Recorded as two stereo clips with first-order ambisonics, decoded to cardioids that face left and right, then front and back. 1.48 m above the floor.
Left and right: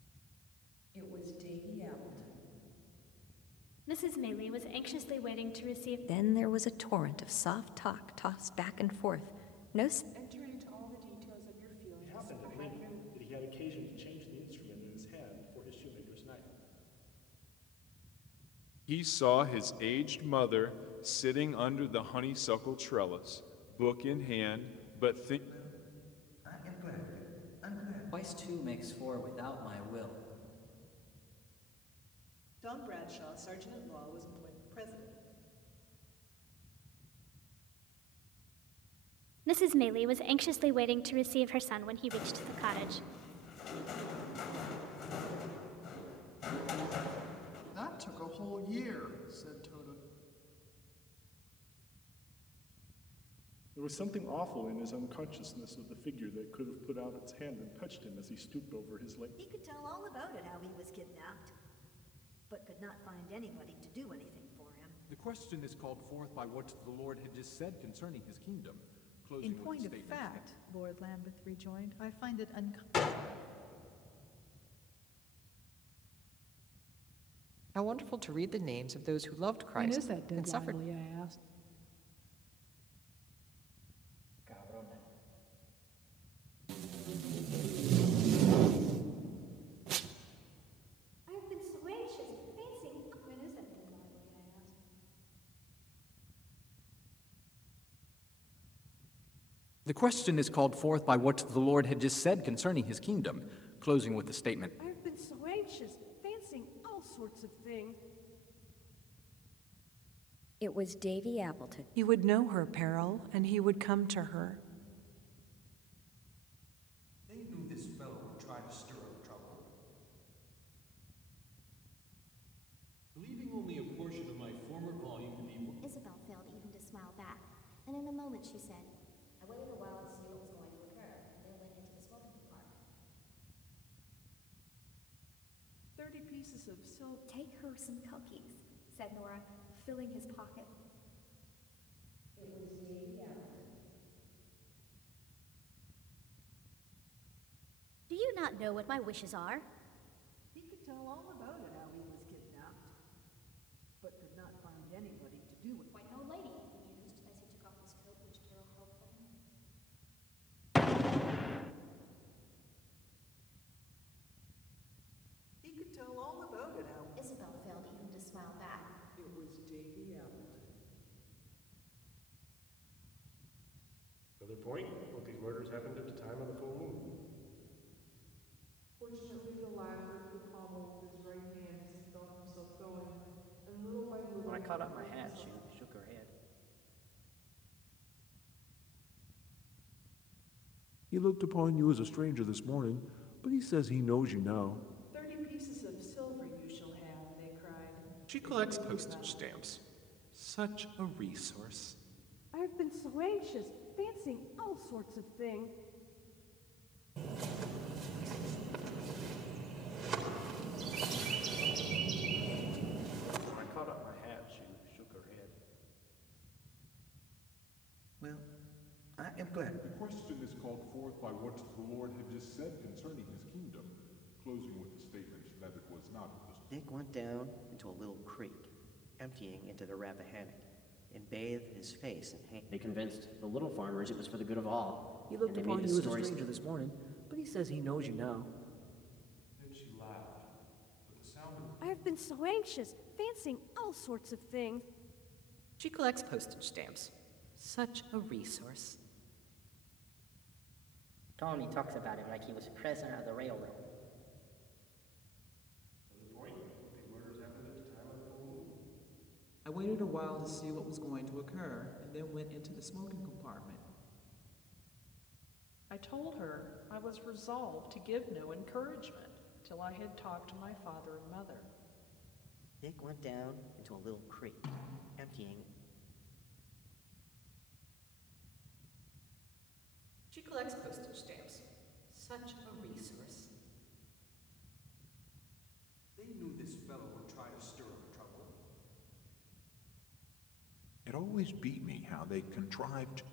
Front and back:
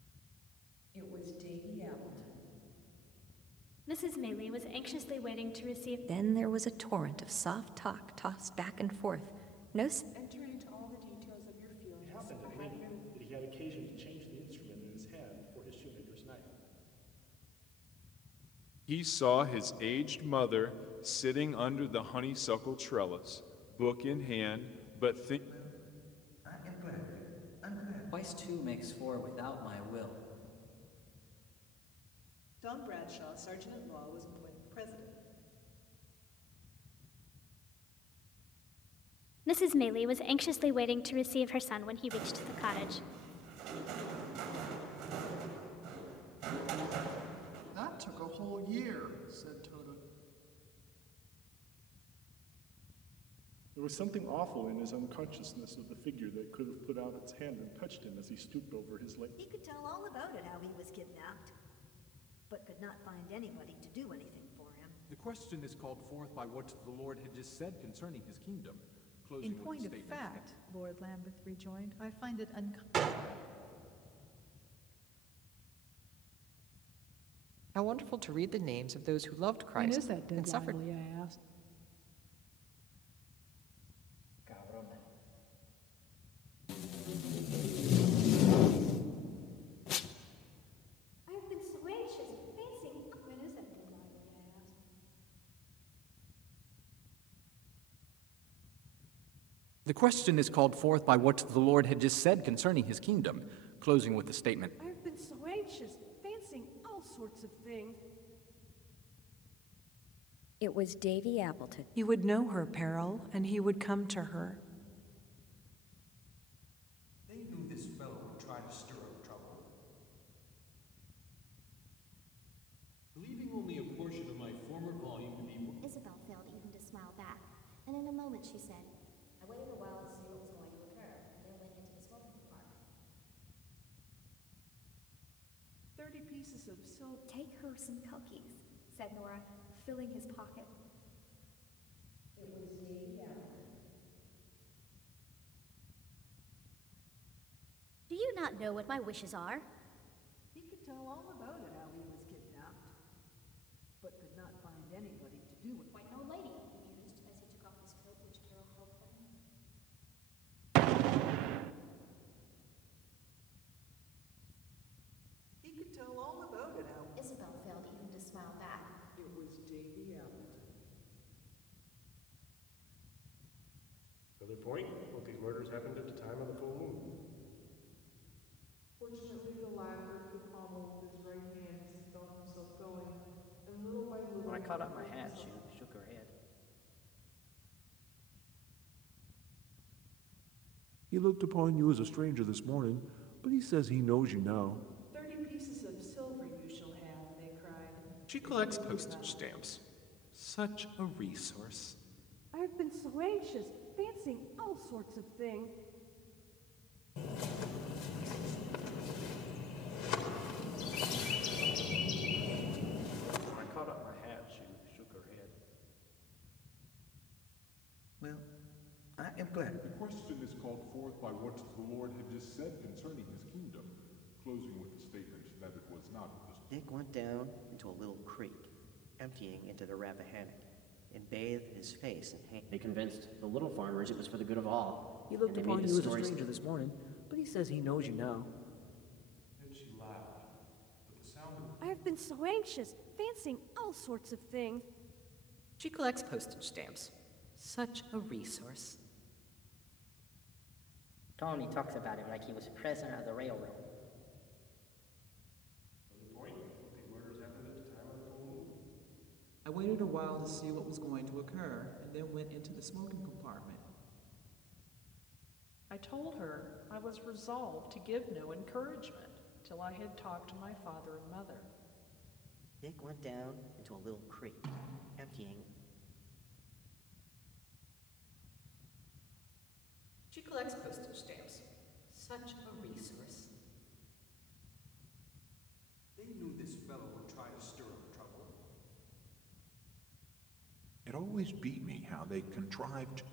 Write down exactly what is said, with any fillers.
It was Davy Appleton. Missus Maylie was anxiously waiting to receive... Then there was a torrent of soft talk tossed back and forth. No... Enter into all the details of your feelings. It happened to Lincoln that he had occasion to change the instrument in his hand for his shoemaker's knife. He saw his aged mother sitting under the honeysuckle trellis, book in hand, but think... I am glad. I'm glad. Twice two makes four without my will. Don Bradshaw, Sergeant-at-Law, was appointed president. Missus Maylie was anxiously waiting to receive her son when he reached the cottage. That took a whole year, said Toto. There was something awful in his unconsciousness of the figure that could have put out its hand and touched him as he stooped over his late... He could tell all about it, how he was kidnapped, but could not find anybody to do anything for him. The question is called forth by what the Lord had just said concerning his kingdom. Closing in point of fact, Lord Lambeth rejoined, I find it uncomfortable. How wonderful to read the names of those who loved Christ when is that deadline, and suffered. Leah asked. I've been so anxious, facing. When is that deadline, Leah asked. The question is called forth by what the Lord had just said concerning his kingdom, closing with the statement, I've been so anxious, fancying all sorts of things. It was Davy Appleton. He would know her peril, and he would come to her. They knew this fellow would try to stir up trouble. Believing only a portion of my former volume to be... Isabel failed even to smile back, and in a moment she said, I waited a while to see what was going to occur, and then went into the smoking compartment. Thirty pieces of silk. Take her some cookies, said Nora, filling his pocket. It was Davy Appleton. Do you not know what my wishes are? He could tell all about it, how he was kidnapped, but could not find anybody to do it. Quite no lady, he mused as he took off his coat, which Carol held for him. He could tell all about it, how... Isabel failed even to smile back. It was Davy Appleton. Another point, both these murders happened at the time of the full moon. Fortunately, the latter of the pommel with his right hand as he felt himself going, and little by little... When I caught up my hat, she shook her head. He looked upon you as a stranger this morning, but he says he knows you now. Thirty pieces of silver you shall have, they cried. She collects postage stamps. Such a resource. I have been so anxious, fancying all sorts of things. When I caught up my hat, she shook her head. Well, I am glad. The question is called forth by what the Lord had just said concerning his kingdom, closing with the statement that it was not of this. Dick went down into a little creek, emptying into the Rappahannock, and bathed his face in hand. They convinced the little farmers it was for the good of all. He looked upon you as a stranger this morning, but he says he knows you now. Then she laughed, but the sound of... I have been so anxious, fancying all sorts of things. She collects postage stamps. Such a resource. Tony talks about him like he was president of the railroad. Another point, these murders happened at the time of the full moon. I waited a while to see what was going to occur, and then went into the smoking compartment. I told her I was resolved to give no encouragement till I had talked to my father and mother. Dick went down into a little creek, emptying. She collects postage stamps. Such a resource. They knew this fellow would try to stir up trouble. It always beat me how they contrived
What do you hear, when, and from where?
0.9 s a woman speaking: 45° left, 8 m
3.9 s a woman speaking: 70° left, 1.5 m
6.1 s a woman speaking: 115° left, 0.8 m
10.1 s a woman speaking: 30° right, 4 m
12.0 s a man speaking: 95° left, 5 m
18.9 s a man speaking: 60° left, 0.8 m
25.5 s a man speaking: 55° left, 8 m
28.1 s a man speaking: 30° left, 3 m
32.6 s a woman speaking: 15° left, 4 m
39.5 s a woman speaking: 65° right, 0.6 m
42.1 s a rattle: 140° left, 8.5 m
47.7 s a woman speaking: 165° left, 3 m
53.8 s a man speaking: 170° left, 1.6 m
59.4 s a woman speaking: straight ahead, 2 m
65.1 s a man speaking: 70° left, 1.1 m
69.4 s a woman speaking: 90° left, 1.1 m
72.9 s a gunshot: 135° left, 1.4 m
77.8 s a man speaking: 155° right, 0.6 m
79.8 s a woman speaking: 150° right, 0.8 m
84.5 s a man speaking: straight ahead, 2.5 m
86.7 s tape being pulled: 45° right, 1.1 m
91.3 s a woman speaking: 25° right, 5.5 m
93.3 s a woman speaking: 20° left, 5.5 m
99.9 s a man speaking: 175° left, 0.6 m
104.8 s a woman speaking: 95° left, 1.8 m
110.6 s a woman speaking: 5° left, 0.5 m
112.0 s a woman speaking: 95° right, 0.7 m
117.3 s a man speaking: straight ahead, 7 m
123.2 s a man speaking: 35° right, 4 m
125.8 s a woman speaking: 165° left, 1.8 m
129.4 s a woman speaking: 50° left, 5.5 m
136.0 s a woman speaking: 95° left, 2.5 m
137.3 s a woman speaking: 45° left, 2.5 m
142.4 s a woman speaking: 10° right, 8.5 m
148.1 s a woman speaking: 115° right, 0.7 m
150.6 s a woman speaking: 65° right, 2 m
155.9 s a woman speaking: 35° left, 4 m
160.8 s an explosion: 175° left, 0.7 m
165.6 s a woman speaking: 145° left, 5 m
167.2 s a woman speaking: 30° left, 6 m
169.2 s a woman speaking: 10° left, 4 m
174.4 s a man speaking: straight ahead, 4.5 m
179.0 s a woman speaking: 25° right, 5.5 m
184.4 s a man speaking: 60° right, 2.5 m
191.1 s a man speaking: 150° left, 0.6 m
195.1 s a woman speaking: 100° left, 6 m
198.3 s a man speaking: 50° right, 1.4 m
202.5 s a woman speaking: 140° left, 0.9 m
207.2 s a bird: 20° right, 4 m
213.5 s a man speaking: 50° left, 3 m
218.2 s a man speaking: 30° right, 2 m
219.8 s a man speaking: 40° left, 2 m
226.7 s a man speaking: 175° right, 1.4 m
232.7 s a man speaking: 160° left, 1.4 m
235.3 s a man speaking: 25° right, 1.4 m
239.6 s a man speaking: 70° left, 9.5 m
241.8 s a woman speaking: 135° left, 0.5 m
245.8 s a man speaking: 100° right, 1.2 m
251.4 s a man speaking: 50° right, 2.5 m
256.1 s a man speaking: 35° right, 9.5 m
259.6 s a woman speaking: 170° left, 2.5 m
265.9 s a woman speaking: 55° left, 2 m
272.8 s a man speaking: 100° left, 1.4 m
274.6 s a snare drum: 95° left, 7.5 m
280.3 s a man speaking: 20° right, 6.5 m
286.2 s a man speaking: 40° left, 4.5 m
291.1 s a man speaking: 110° left, 1.4 m